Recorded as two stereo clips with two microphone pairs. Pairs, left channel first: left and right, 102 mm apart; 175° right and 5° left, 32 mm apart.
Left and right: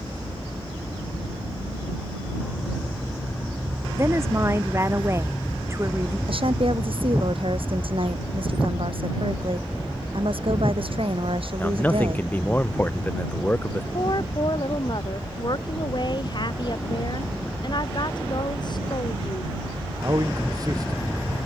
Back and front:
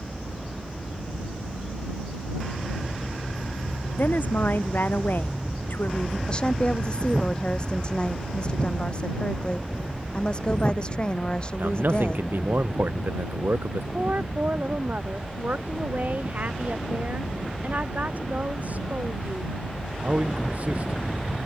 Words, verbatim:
Then his mind ran away to a reading. I shan't be able to see Lord Harriston tonight, Mister Dunbar said hurriedly. I must go by this train or I shall now, lose a day. Nothing could be more important than that the work of the... Poor, poor little mother, working away, happy up there, and I've got to go and scold you. How inconsistent.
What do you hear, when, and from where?
4.0 s a woman speaking: 150° right
6.3 s a woman speaking: 115° right
11.6 s a man speaking: 15° left
13.9 s a woman speaking: 45° left
20.0 s a man speaking: 40° right